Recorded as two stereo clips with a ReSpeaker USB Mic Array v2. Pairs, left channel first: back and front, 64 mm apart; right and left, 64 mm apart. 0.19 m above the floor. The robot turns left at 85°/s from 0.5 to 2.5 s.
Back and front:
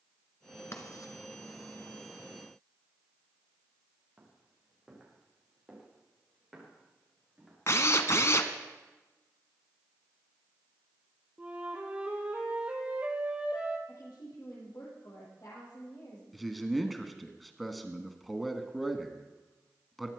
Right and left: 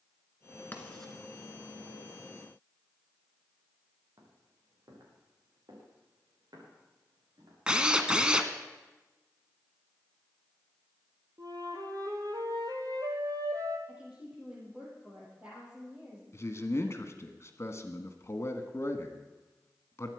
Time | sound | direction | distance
0.7 | writing | 145° right | 1.6 m
4.2 | footsteps | 80° left | 4.5 m
7.7 | a drill | 160° left | 1.0 m
11.4 | a flute | 75° left | 2 m
13.9 | a woman speaking | 160° left | 7 m
16.3 | a man speaking | 90° right | 1.5 m